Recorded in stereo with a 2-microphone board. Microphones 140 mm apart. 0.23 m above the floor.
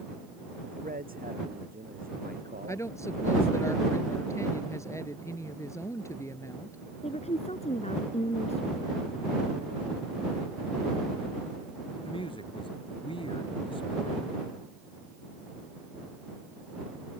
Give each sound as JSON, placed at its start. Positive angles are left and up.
{"t": 0.8, "sound": "a man speaking", "side_deg": -75}
{"t": 2.7, "sound": "a woman speaking", "side_deg": 20}
{"t": 7.0, "sound": "a woman speaking", "side_deg": 50}
{"t": 12.0, "sound": "a woman speaking", "side_deg": 35}